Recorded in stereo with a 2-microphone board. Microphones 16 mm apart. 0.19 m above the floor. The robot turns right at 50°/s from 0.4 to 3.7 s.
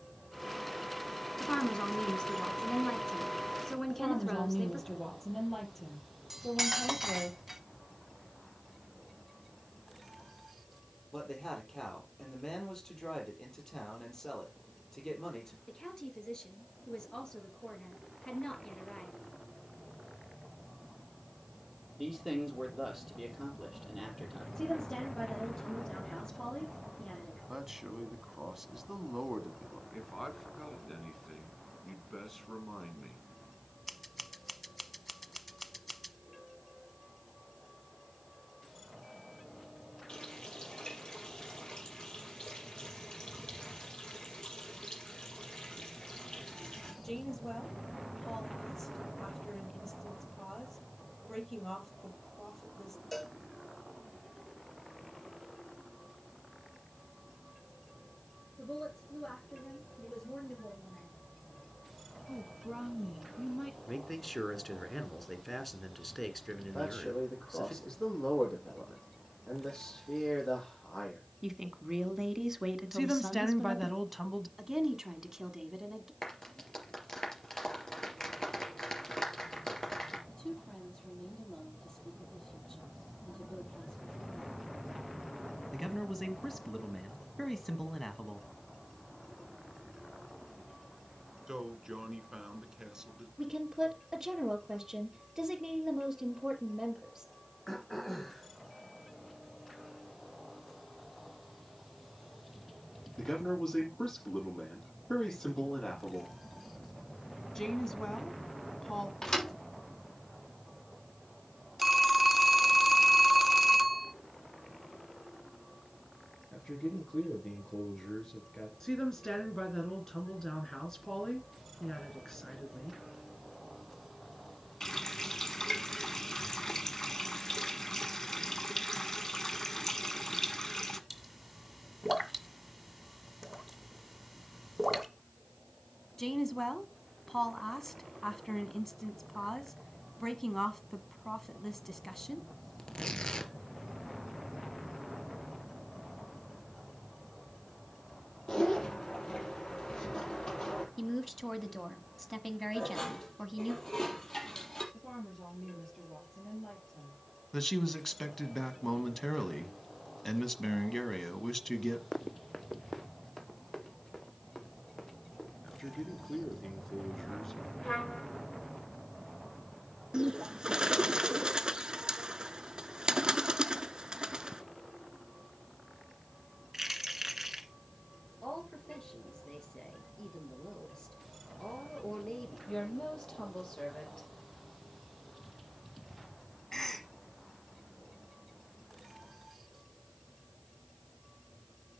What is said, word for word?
The farmers all knew Mister Watson and liked him. So when Kenneth rose, they Mister Watson and liked him. So when Kenneth rose. But they had a cow, and the man was to drive it into town and sell it, to get money to... The county physician, who was also the coroner, had not yet arrived. These things were thus to be accomplished in after time. See them standing by that old tumble-down house, Polly? He added. But surely the cross is the Lord of the Lord. If I've forgotten anything, you'd best remind me. Jane as well? Paul asked, after an instant's pause, breaking off the profitless... The bullets flew after him, but he was more nimble than men. Oh, Brownie, you might... Make things sure as to their animals, they fasten them to stakes driven in the earth. But surely the cross is the lower development, and the sphere the higher. You think real ladies wait until... See them standing by that old tumbled... Again he tried to kill David, and again... The two friends remained alone to speak of the future, and to build castles together. The governor was a brisk little man, very simple and affable. So Johnny found the castle to... We can put a general question, designating the most important members. The governor was a brisk little man, very simple and affable. Jane as well? Paul... After getting clear of the enclosures of the... See them standing by that old tumble-down house, Polly? He added excitedly. Jane as well? Paul asked, after an instant's pause, breaking off the profitless discussion. He moved toward the door, stepping very gently, for he knew... The farmers all knew Mister Watson and liked him. But she was expected back momentarily, and Miss Berengaria wished to get... After getting clear of the enclosures of... All professions, they say, even the lowest, are or may be... Your most humble servant.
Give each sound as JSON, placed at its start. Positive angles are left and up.
{"t": 1.4, "sound": "a woman speaking", "azimuth_deg": 45, "distance_m": 2.0}
{"t": 3.9, "sound": "a woman speaking", "side_deg": 15, "distance_m": 5.0}
{"t": 6.3, "sound": "cutlery clinking", "side_deg": -20, "distance_m": 0.7}
{"t": 11.1, "sound": "a man speaking", "side_deg": 35, "distance_m": 4.5}
{"t": 15.7, "sound": "a woman speaking", "side_deg": 55, "distance_m": 3.5}
{"t": 22.0, "sound": "a man speaking", "side_deg": 5, "distance_m": 4.0}
{"t": 24.6, "sound": "a woman speaking", "side_deg": 40, "distance_m": 4.5}
{"t": 27.5, "sound": "a man speaking", "side_deg": -20, "distance_m": 1.4}
{"t": 29.9, "sound": "a man speaking", "side_deg": 15, "distance_m": 2.0}
{"t": 33.9, "sound": "scissors", "side_deg": 10, "distance_m": 0.8}
{"t": 40.1, "sound": "a running tap", "side_deg": 65, "distance_m": 3.5}
{"t": 47.0, "sound": "a woman speaking", "side_deg": 25, "distance_m": 4.0}
{"t": 53.1, "sound": "a cowbell", "side_deg": 15, "distance_m": 1.3}
{"t": 58.6, "sound": "a woman speaking", "side_deg": 40, "distance_m": 3.5}
{"t": 62.3, "sound": "a woman speaking", "side_deg": 5, "distance_m": 1.4}
{"t": 63.9, "sound": "a man speaking", "side_deg": 10, "distance_m": 1.7}
{"t": 66.7, "sound": "a man speaking", "side_deg": 55, "distance_m": 6.0}
{"t": 71.4, "sound": "a woman speaking", "side_deg": -25, "distance_m": 1.3}
{"t": 72.9, "sound": "a woman speaking", "side_deg": -5, "distance_m": 1.1}
{"t": 74.6, "sound": "a woman speaking", "side_deg": -25, "distance_m": 1.4}
{"t": 76.2, "sound": "a clap", "side_deg": 40, "distance_m": 3.0}
{"t": 80.3, "sound": "a woman speaking", "side_deg": 45, "distance_m": 5.5}
{"t": 85.7, "sound": "a man speaking", "side_deg": 15, "distance_m": 1.0}
{"t": 91.5, "sound": "a man speaking", "side_deg": -40, "distance_m": 1.7}
{"t": 93.4, "sound": "a woman speaking", "side_deg": -20, "distance_m": 3.0}
{"t": 97.7, "sound": "throat clearing", "side_deg": 20, "distance_m": 5.0}
{"t": 103.2, "sound": "a man speaking", "side_deg": 60, "distance_m": 6.5}
{"t": 107.5, "sound": "a woman speaking", "side_deg": 35, "distance_m": 1.8}
{"t": 109.2, "sound": "a thud", "side_deg": 35, "distance_m": 5.5}
{"t": 111.8, "sound": "a phone ringing", "side_deg": -5, "distance_m": 0.8}
{"t": 116.5, "sound": "a man speaking", "side_deg": 60, "distance_m": 3.0}
{"t": 118.8, "sound": "a woman speaking", "side_deg": 35, "distance_m": 2.5}
{"t": 124.8, "sound": "a running tap", "side_deg": 30, "distance_m": 1.3}
{"t": 131.1, "sound": "a pop", "side_deg": -5, "distance_m": 1.7}
{"t": 136.2, "sound": "a woman speaking", "side_deg": 20, "distance_m": 1.2}
{"t": 142.8, "sound": "tearing paper", "side_deg": 75, "distance_m": 1.2}
{"t": 148.5, "sound": "a zipper", "side_deg": 70, "distance_m": 5.0}
{"t": 151.0, "sound": "a woman speaking", "side_deg": 5, "distance_m": 1.4}
{"t": 152.7, "sound": "dishes clattering", "side_deg": 40, "distance_m": 4.0}
{"t": 154.9, "sound": "a woman speaking", "side_deg": 40, "distance_m": 4.0}
{"t": 157.5, "sound": "a man speaking", "side_deg": 20, "distance_m": 1.2}
{"t": 162.1, "sound": "running footsteps", "side_deg": 40, "distance_m": 0.6}
{"t": 165.6, "sound": "a man speaking", "side_deg": 25, "distance_m": 2.0}
{"t": 167.8, "sound": "a trumpet", "side_deg": 85, "distance_m": 4.5}
{"t": 170.1, "sound": "a bird", "side_deg": -70, "distance_m": 0.7}
{"t": 176.7, "sound": "keys jangling", "side_deg": -15, "distance_m": 1.4}
{"t": 178.4, "sound": "a woman speaking", "side_deg": 60, "distance_m": 3.5}
{"t": 182.7, "sound": "a woman speaking", "side_deg": 65, "distance_m": 5.5}
{"t": 186.7, "sound": "a cough", "side_deg": 25, "distance_m": 1.3}